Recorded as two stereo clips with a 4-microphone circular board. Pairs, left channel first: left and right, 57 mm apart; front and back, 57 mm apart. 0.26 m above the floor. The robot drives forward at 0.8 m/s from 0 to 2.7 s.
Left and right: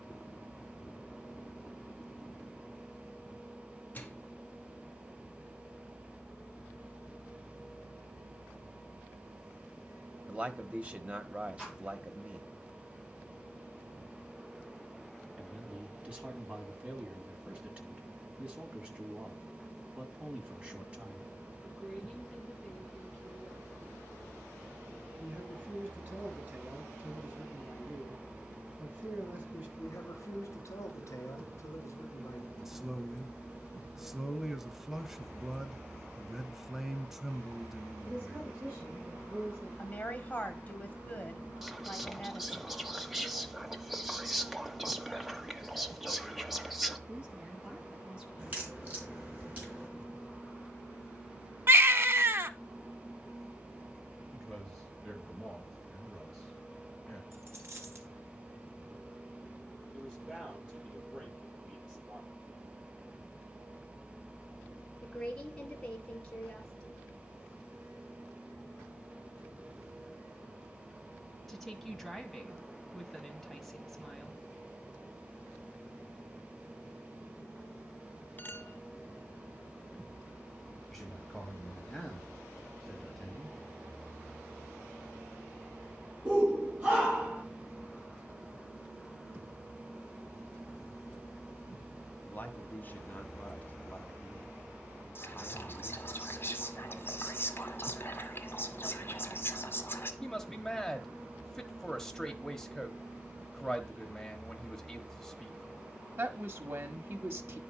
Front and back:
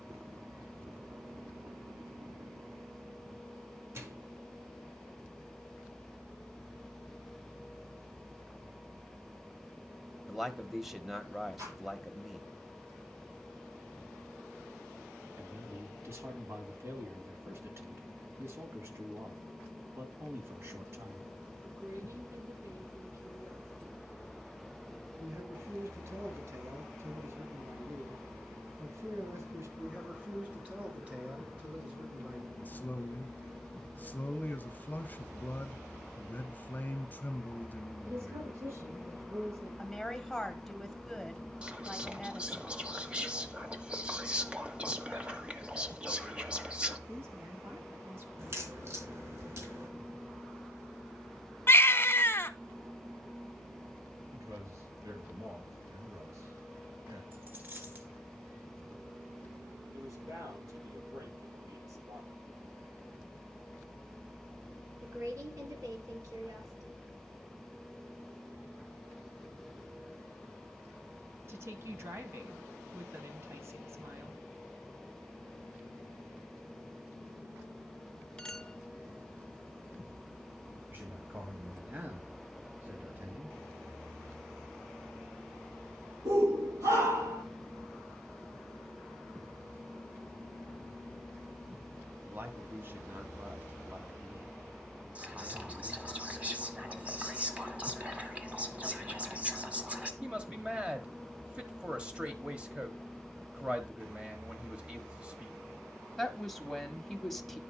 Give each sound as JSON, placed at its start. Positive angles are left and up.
{"t": 3.9, "sound": "a microwave", "azimuth_deg": 145, "distance_m": 1.8}
{"t": 10.3, "sound": "a man speaking", "azimuth_deg": -95, "distance_m": 1.0}
{"t": 11.6, "sound": "a clap", "azimuth_deg": -160, "distance_m": 7.5}
{"t": 15.4, "sound": "a man speaking", "azimuth_deg": -155, "distance_m": 2.0}
{"t": 21.6, "sound": "a woman speaking", "azimuth_deg": -170, "distance_m": 6.0}
{"t": 25.2, "sound": "a man speaking", "azimuth_deg": -145, "distance_m": 3.5}
{"t": 29.8, "sound": "a man speaking", "azimuth_deg": 125, "distance_m": 2.5}
{"t": 32.6, "sound": "a man speaking", "azimuth_deg": -10, "distance_m": 1.2}
{"t": 38.1, "sound": "a woman speaking", "azimuth_deg": -150, "distance_m": 4.0}
{"t": 39.8, "sound": "a woman speaking", "azimuth_deg": 80, "distance_m": 1.6}
{"t": 41.6, "sound": "whispering", "azimuth_deg": -165, "distance_m": 0.9}
{"t": 47.1, "sound": "a woman speaking", "azimuth_deg": -155, "distance_m": 2.5}
{"t": 48.4, "sound": "a crack", "azimuth_deg": -150, "distance_m": 4.0}
{"t": 51.7, "sound": "a baby crying", "azimuth_deg": -45, "distance_m": 0.6}
{"t": 54.3, "sound": "a man speaking", "azimuth_deg": -175, "distance_m": 4.0}
{"t": 57.3, "sound": "a dropped coin", "azimuth_deg": -130, "distance_m": 2.0}
{"t": 59.9, "sound": "a man speaking", "azimuth_deg": -165, "distance_m": 8.0}
{"t": 65.0, "sound": "a woman speaking", "azimuth_deg": 170, "distance_m": 4.5}
{"t": 71.5, "sound": "a woman speaking", "azimuth_deg": 180, "distance_m": 1.9}
{"t": 78.4, "sound": "a clink", "azimuth_deg": 65, "distance_m": 0.7}
{"t": 80.9, "sound": "a man speaking", "azimuth_deg": 180, "distance_m": 1.8}
{"t": 86.2, "sound": "a shout", "azimuth_deg": -155, "distance_m": 8.5}
{"t": 92.2, "sound": "a man speaking", "azimuth_deg": 140, "distance_m": 1.5}
{"t": 95.2, "sound": "whispering", "azimuth_deg": 120, "distance_m": 1.8}
{"t": 100.2, "sound": "a man speaking", "azimuth_deg": 165, "distance_m": 1.2}
{"t": 106.2, "sound": "a woman speaking", "azimuth_deg": -85, "distance_m": 1.2}